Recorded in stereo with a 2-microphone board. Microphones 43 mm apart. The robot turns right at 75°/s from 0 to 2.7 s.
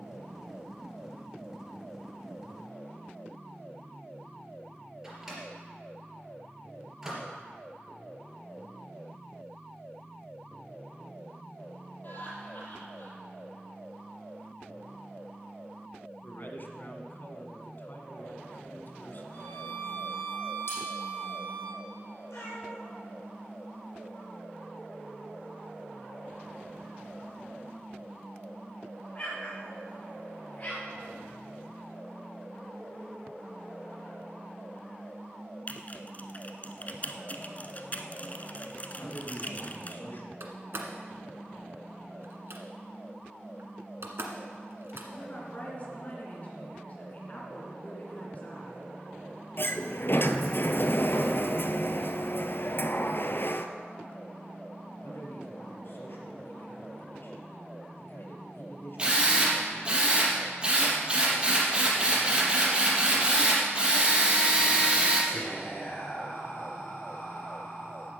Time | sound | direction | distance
5.0 | a microwave | 10° right (ahead or behind) | 3.5 m
12.0 | laughter | 45° left (ahead or behind) | 5 m
16.2 | a man speaking | 50° left (ahead or behind) | 1.6 m
19.3 | a violin | 45° left (ahead or behind) | 4 m
20.7 | cutlery clinking | 60° left (ahead or behind) | 5.5 m
22.3 | a cat meowing | 80° left | 5.5 m
29.1 | an explosion | 35° left (ahead or behind) | 3.5 m
35.7 | typing on a keyboard | 40° left (ahead or behind) | 0.8 m
39.0 | a man speaking | 45° left (ahead or behind) | 2.5 m
40.4 | a door slam | 60° right (ahead or behind) | 1.5 m
45.1 | a woman speaking | 35° left (ahead or behind) | 2.5 m
49.6 | a sliding door | 55° left (ahead or behind) | 0.7 m
55.0 | a man speaking | 50° left (ahead or behind) | 3.5 m
59.0 | a drill | 20° right (ahead or behind) | 3.5 m
65.3 | whispering | 60° left (ahead or behind) | 2.5 m